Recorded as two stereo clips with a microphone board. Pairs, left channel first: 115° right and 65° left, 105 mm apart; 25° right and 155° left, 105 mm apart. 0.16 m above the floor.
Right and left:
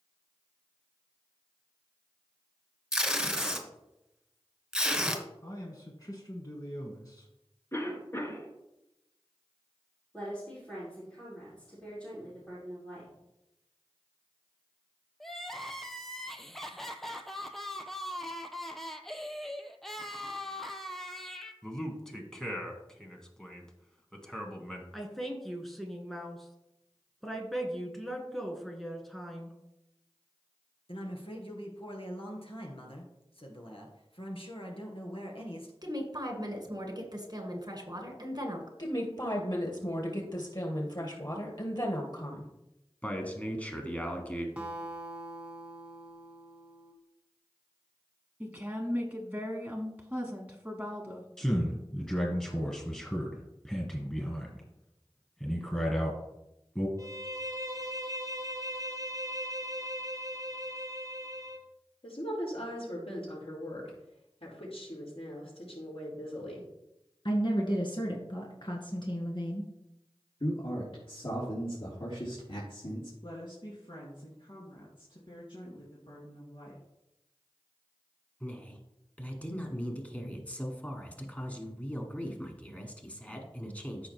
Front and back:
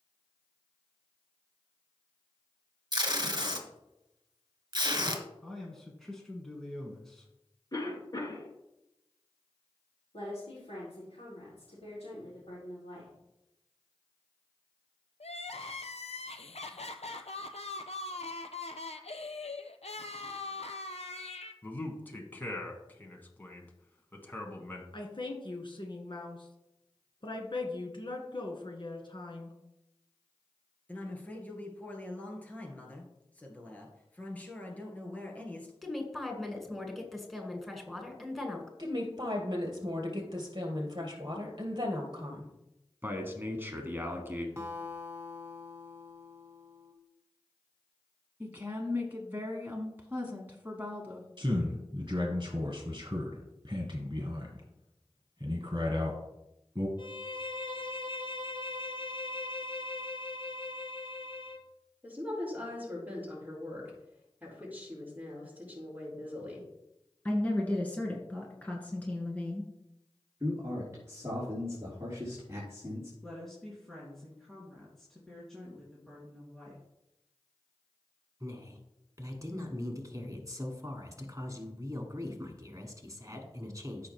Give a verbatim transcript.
I am Sir Tristram de Lyonesse. Let us be friends and comrades to bear gently the burden of life. Leloup, take care, Kane explained. The terrible men. I thank you, Singing Mouse, but I beg you, do not go for yet a time. Then I'm afraid you'll be poorly a long time, Mother, said the lad, for I'm sure I don't know where any is. Give me five minutes more to get this film in fresh water, and then I'll... Give me five minutes more to get this film in fresh water, and then I'll come. By its nature, the alligator... He can make it very unpleasant for Baldo. Soon the dragon's horse was heard, panting behind, and he cried out, "Oh!" His mother's eyes were bent on her work, at which she was now stitching away busily. I never did assert it, thought Constantine Levine. True art softens the harshest accents. Let us be friends and comrades to bear jointly the burden of life. Nay, but I did not mean to carry it so far as to cause you real grief, my dearest, he said, in a changed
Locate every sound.
2.9 s tape being pulled: 150° left, 1.5 m
5.4 s a man speaking: 105° right, 1.4 m
7.7 s a cough: 55° right, 2.5 m
10.1 s a woman speaking: 30° right, 5 m
15.2 s crying: 25° right, 0.7 m
21.6 s a man speaking: 40° right, 1.4 m
24.9 s a woman speaking: 25° right, 1.6 m
30.9 s a man speaking: 95° right, 2 m
35.8 s a woman speaking: 65° left, 1.7 m
38.8 s a woman speaking: 160° right, 3 m
43.0 s a man speaking: 170° right, 1.3 m
44.6 s a guitar: 130° left, 1.4 m
48.4 s a woman speaking: 120° left, 1.1 m
51.4 s a man speaking: 165° left, 1.7 m
57.0 s a violin: 15° left, 0.9 m
62.0 s a woman speaking: 130° right, 5 m
67.2 s a woman speaking: 95° right, 1.9 m
70.4 s a man speaking: 140° right, 3.5 m
73.2 s a woman speaking: 105° right, 2.5 m
78.4 s a woman speaking: straight behind, 1.4 m